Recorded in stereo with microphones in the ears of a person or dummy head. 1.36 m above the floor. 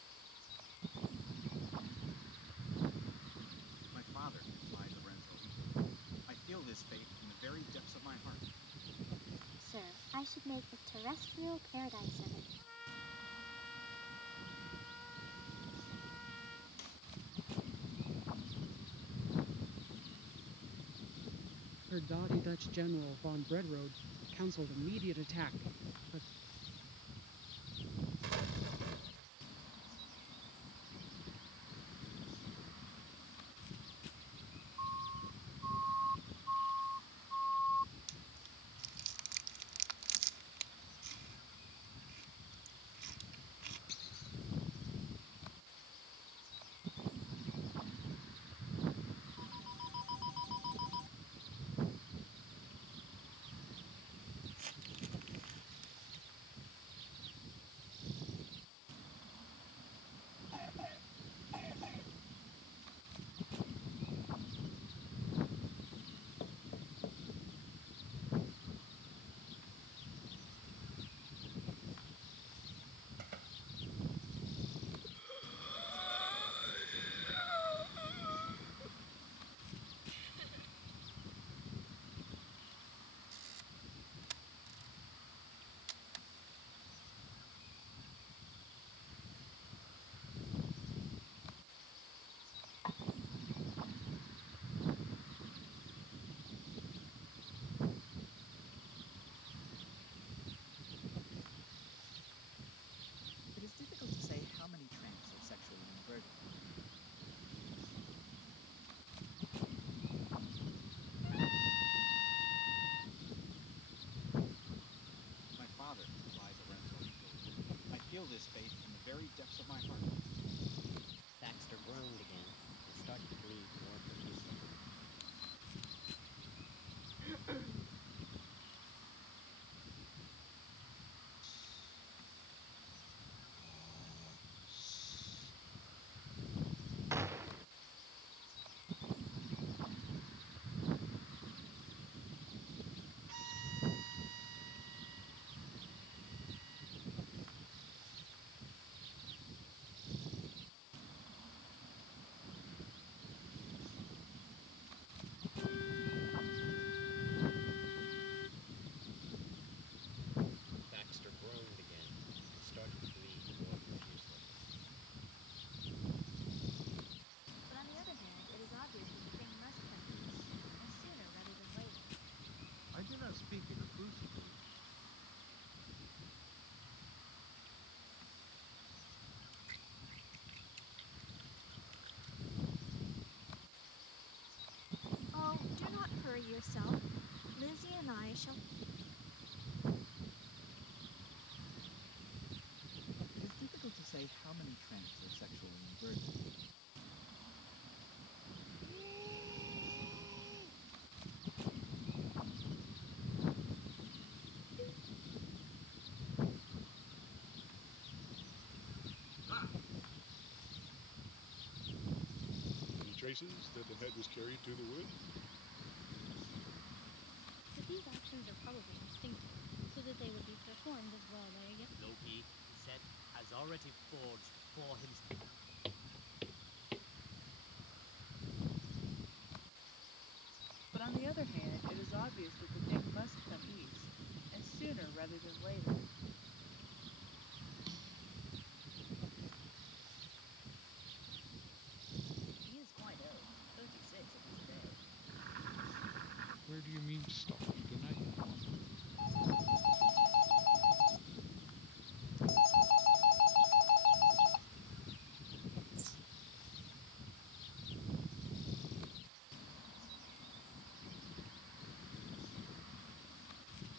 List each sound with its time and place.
3.9 s a man speaking: 65° left (ahead or behind)
9.6 s a woman speaking: 15° right (ahead or behind)
12.6 s a trumpet: centre (ahead or behind)
16.8 s a snare drum: 45° left (ahead or behind)
21.9 s a woman speaking: 45° right (ahead or behind)
28.2 s an explosion: 50° right (ahead or behind)
34.8 s a siren: 20° right (ahead or behind); by 37.9 s 10° left (ahead or behind)
38.1 s chewing: 50° right (ahead or behind)
43.9 s a clunk: 55° left (ahead or behind)
49.4 s a phone ringing: 80° left
54.5 s crumpling: 40° right (ahead or behind)
60.5 s a cough: 5° right (ahead or behind)
66.4 s knocking: 45° left (ahead or behind)
73.2 s a door slam: 50° right (ahead or behind)
75.0 s breathing: 10° left (ahead or behind)
80.1 s laughter: 85° right
83.3 s a camera shutter: 55° right (ahead or behind)
92.8 s a snare drum: 20° left (ahead or behind)
103.6 s a man speaking: 50° left (ahead or behind)
111.2 s a trumpet: 55° left (ahead or behind)
115.6 s a man speaking: 20° left (ahead or behind)
121.4 s a man speaking: 35° left (ahead or behind)
125.2 s a squeak: 30° left (ahead or behind)
127.2 s throat clearing: 10° right (ahead or behind)
131.4 s snoring: 25° left (ahead or behind)
137.1 s a gunshot: 15° right (ahead or behind)
143.3 s a violin: 70° right (ahead or behind)
155.6 s a flute: 65° left (ahead or behind)
160.9 s a man speaking: 45° right (ahead or behind)
167.7 s a woman speaking: 60° left (ahead or behind)
172.9 s a man speaking: 70° right (ahead or behind)
179.4 s chewing: 30° right (ahead or behind)
185.3 s a woman speaking: 70° left (ahead or behind)
193.4 s a man speaking: 85° left
198.8 s a scream: 20° right (ahead or behind)
204.8 s a cowbell: 45° left (ahead or behind)
209.5 s a shout: 15° left (ahead or behind)
213.0 s a man speaking: 30° left (ahead or behind)
217.8 s a woman speaking: 50° left (ahead or behind)
222.0 s a man speaking: 60° left (ahead or behind)
225.3 s footsteps: 5° right (ahead or behind); by 227.1 s centre (ahead or behind)
230.9 s a woman speaking: 40° left (ahead or behind)
237.9 s a snare drum: 25° right (ahead or behind)
242.7 s a man speaking: 40° left (ahead or behind)
245.3 s boiling: 50° right (ahead or behind)
246.7 s a man speaking: centre (ahead or behind)
249.2 s a phone ringing: 60° left (ahead or behind)
256.0 s a bird: 80° right